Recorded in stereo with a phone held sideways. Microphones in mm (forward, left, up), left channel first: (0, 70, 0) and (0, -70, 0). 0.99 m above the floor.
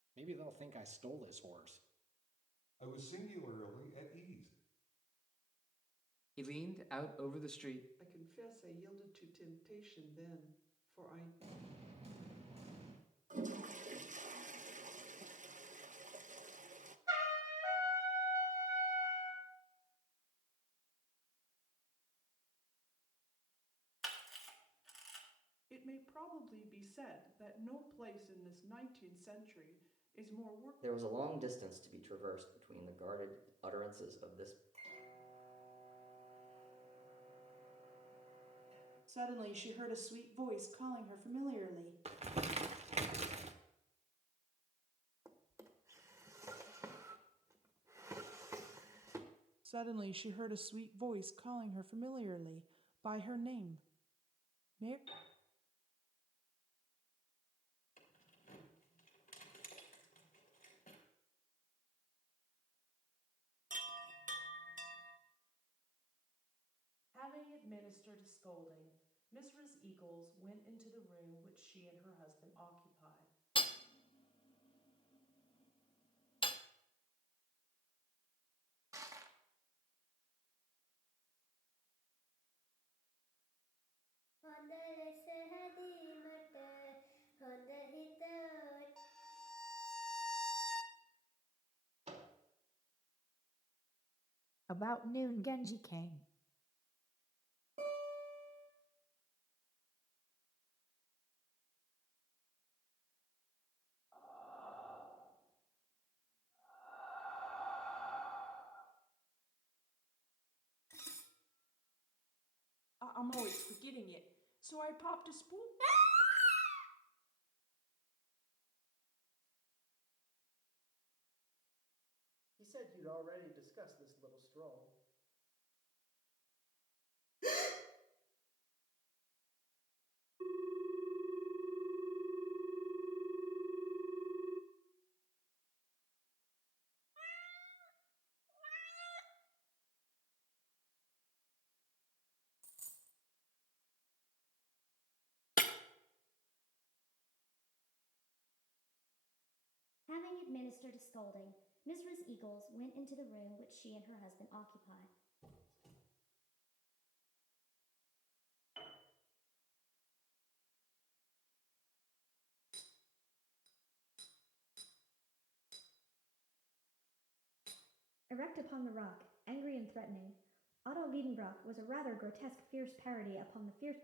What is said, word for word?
Maybe they'll think I stole this horse. I was singularly at ease. He leaned out over the street. I confess I yielded to temptation then, for I... It may probably be said that no place in this nineteenth century is more work. There was a long distance to be traversed between the guarded utterances of this. Suddenly, she heard a sweet voice calling her familiarly. Suddenly, she heard a sweet voice calling her familiarly by her name. Mary. Having administered a scolding, Mistress Eagles went into the room which she and her husband occupied. About noon, Genji came. I'm always forgetting it, so I popped a spoon. He said you'd already discussed this little stroll. Having administered a scolding, Mistress Eagles went into the room which she and her husband occupied. Erect upon the rock, angry and threatening, Otto Liedenbrock was a rather grotesque fierce parody upon the fierce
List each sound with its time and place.
0.2 s a man speaking: 55° right (ahead or behind), 1.2 m
2.8 s a man speaking: 60° left (ahead or behind), 3.5 m
6.4 s a man speaking: 5° left (ahead or behind), 1.1 m
8.0 s a woman speaking: 5° right (ahead or behind), 3 m
11.4 s an explosion: 45° right (ahead or behind), 3.5 m
13.3 s a toilet flushing: 65° right (ahead or behind), 0.7 m
17.1 s a trumpet: 25° right (ahead or behind), 5.5 m
24.0 s a camera shutter: centre (ahead or behind), 4 m
25.7 s a woman speaking: centre (ahead or behind), 2.5 m
30.8 s a man speaking: 55° right (ahead or behind), 1.8 m
34.7 s a microwave: 50° right (ahead or behind), 7.5 m
39.1 s a woman speaking: 55° right (ahead or behind), 2.5 m
42.0 s crumpling: 50° right (ahead or behind), 1.1 m
45.2 s a drawer: 20° right (ahead or behind), 1.4 m
49.6 s a woman speaking: 40° right (ahead or behind), 0.5 m
55.1 s a piano: 45° left (ahead or behind), 8.5 m
58.0 s keys jangling: 80° left, 3.5 m
63.7 s a chime: 70° right (ahead or behind), 1.2 m
67.1 s a woman speaking: 10° right (ahead or behind), 5 m
73.5 s hammering: 40° left (ahead or behind), 0.9 m
78.9 s crushing: 25° right (ahead or behind), 1.2 m
84.4 s singing: 25° left (ahead or behind), 3 m
89.0 s a violin: 5° left (ahead or behind), 1.2 m
92.1 s a microwave: 50° right (ahead or behind), 2.5 m
94.7 s a woman speaking: 25° left (ahead or behind), 0.6 m
97.8 s a guitar: 65° right (ahead or behind), 5.5 m
104.1 s breathing: 5° left (ahead or behind), 1.9 m
110.9 s dishes clattering: 20° left (ahead or behind), 1.1 m
113.0 s a woman speaking: 30° left (ahead or behind), 1.4 m
115.8 s a baby crying: 55° right (ahead or behind), 1.1 m
122.6 s a man speaking: 30° right (ahead or behind), 2.5 m
127.4 s a gasp: 75° left (ahead or behind), 4 m
130.4 s a ringtone: 35° right (ahead or behind), 1.3 m
137.2 s a cat meowing: 55° right (ahead or behind), 0.7 m
142.6 s a dropped coin: 20° right (ahead or behind), 1.6 m
145.6 s breaking glass: 70° left (ahead or behind), 1.1 m
150.1 s a woman speaking: 60° left (ahead or behind), 1.2 m
155.4 s a squeak: centre (ahead or behind), 6 m
158.8 s a piano: 5° right (ahead or behind), 7 m
162.7 s a clink: 85° right, 1.8 m
168.3 s a woman speaking: 65° right (ahead or behind), 1.0 m